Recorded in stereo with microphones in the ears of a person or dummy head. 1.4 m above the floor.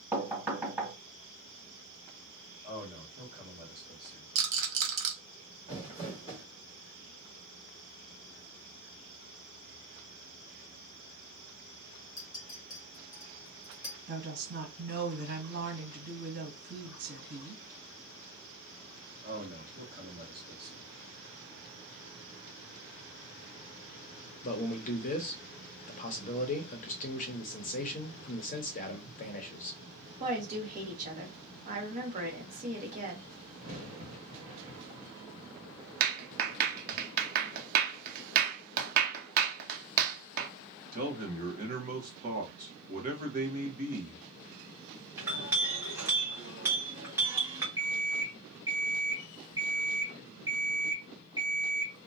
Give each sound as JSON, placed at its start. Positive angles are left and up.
{"t": 0.1, "sound": "knocking", "side_deg": -10, "distance_m": 0.8}
{"t": 2.6, "sound": "a man speaking", "side_deg": -45, "distance_m": 1.6}
{"t": 4.3, "sound": "a rattle", "side_deg": -65, "distance_m": 0.9}
{"t": 5.7, "sound": "crumpling", "side_deg": -30, "distance_m": 1.6}
{"t": 12.2, "sound": "a clink", "side_deg": 15, "distance_m": 0.9}
{"t": 14.1, "sound": "a woman speaking", "side_deg": -60, "distance_m": 1.9}
{"t": 19.2, "sound": "a man speaking", "side_deg": -45, "distance_m": 1.3}
{"t": 24.4, "sound": "a man speaking", "side_deg": 40, "distance_m": 0.7}
{"t": 30.2, "sound": "a woman speaking", "side_deg": -45, "distance_m": 1.3}
{"t": 33.6, "sound": "a crack", "side_deg": -50, "distance_m": 1.3}
{"t": 36.0, "sound": "a clap", "side_deg": -45, "distance_m": 0.7}
{"t": 40.9, "sound": "a man speaking", "side_deg": -50, "distance_m": 1.0}
{"t": 45.2, "sound": "a clink", "side_deg": -20, "distance_m": 1.4}
{"t": 47.8, "sound": "an alarm clock", "side_deg": -25, "distance_m": 1.4}